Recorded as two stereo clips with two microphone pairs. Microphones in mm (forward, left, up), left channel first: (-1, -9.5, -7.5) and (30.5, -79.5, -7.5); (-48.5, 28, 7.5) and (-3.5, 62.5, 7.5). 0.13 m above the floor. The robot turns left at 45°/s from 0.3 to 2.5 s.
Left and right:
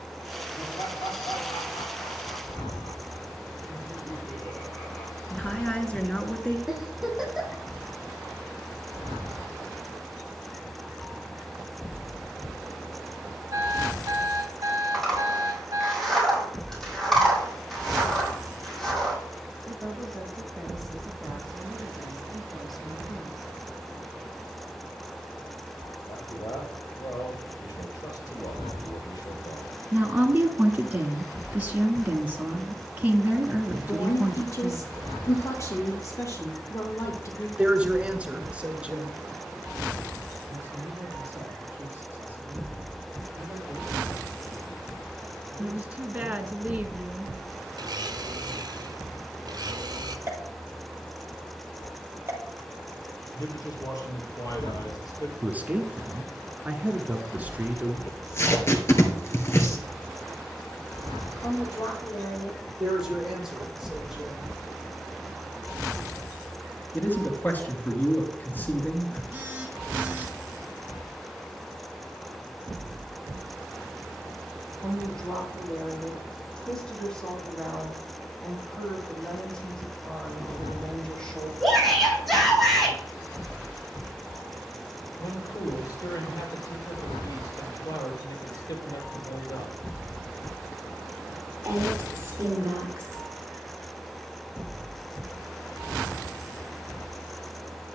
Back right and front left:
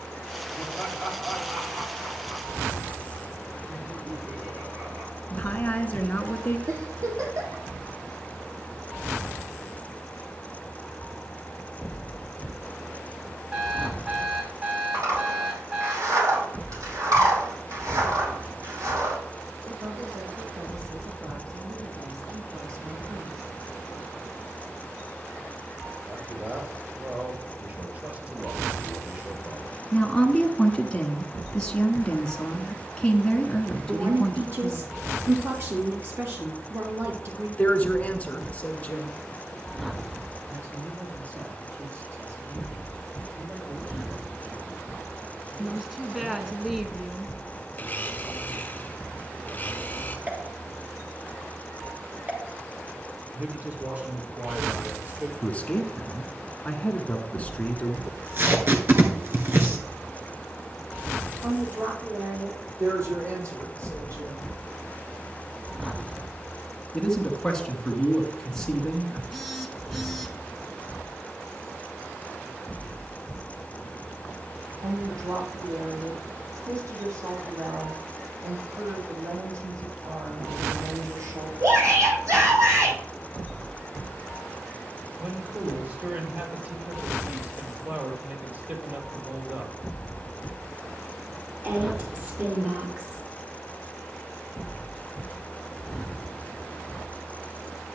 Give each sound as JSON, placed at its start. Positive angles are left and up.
{"t": 0.6, "sound": "laughter", "azimuth_deg": 130, "distance_m": 6.0}
{"t": 5.3, "sound": "a woman speaking", "azimuth_deg": -175, "distance_m": 1.3}
{"t": 6.7, "sound": "a giggle", "azimuth_deg": 15, "distance_m": 2.5}
{"t": 13.5, "sound": "an alarm clock", "azimuth_deg": -25, "distance_m": 4.5}
{"t": 14.9, "sound": "a zipper", "azimuth_deg": 30, "distance_m": 5.0}
{"t": 19.6, "sound": "a woman speaking", "azimuth_deg": 25, "distance_m": 4.5}
{"t": 26.1, "sound": "a man speaking", "azimuth_deg": 95, "distance_m": 3.5}
{"t": 29.9, "sound": "a woman speaking", "azimuth_deg": -85, "distance_m": 1.2}
{"t": 33.9, "sound": "a woman speaking", "azimuth_deg": 70, "distance_m": 3.5}
{"t": 37.6, "sound": "a woman speaking", "azimuth_deg": -120, "distance_m": 1.4}
{"t": 40.4, "sound": "a man speaking", "azimuth_deg": -5, "distance_m": 6.0}
{"t": 45.6, "sound": "a woman speaking", "azimuth_deg": -35, "distance_m": 1.1}
{"t": 47.7, "sound": "a blender", "azimuth_deg": -85, "distance_m": 1.0}
{"t": 50.3, "sound": "a pop", "azimuth_deg": -15, "distance_m": 2.5}
{"t": 53.4, "sound": "a man speaking", "azimuth_deg": 90, "distance_m": 2.0}
{"t": 55.4, "sound": "a man speaking", "azimuth_deg": -110, "distance_m": 1.2}
{"t": 58.1, "sound": "tape being pulled", "azimuth_deg": 70, "distance_m": 1.7}
{"t": 61.4, "sound": "a woman speaking", "azimuth_deg": 75, "distance_m": 5.5}
{"t": 62.8, "sound": "a woman speaking", "azimuth_deg": 20, "distance_m": 5.5}
{"t": 66.9, "sound": "a man speaking", "azimuth_deg": 155, "distance_m": 1.9}
{"t": 69.3, "sound": "a phone buzzing", "azimuth_deg": -55, "distance_m": 1.4}
{"t": 74.8, "sound": "a woman speaking", "azimuth_deg": 35, "distance_m": 5.5}
{"t": 81.6, "sound": "a shout", "azimuth_deg": 25, "distance_m": 4.5}
{"t": 85.2, "sound": "a man speaking", "azimuth_deg": 90, "distance_m": 3.5}
{"t": 91.6, "sound": "a woman speaking", "azimuth_deg": -15, "distance_m": 4.5}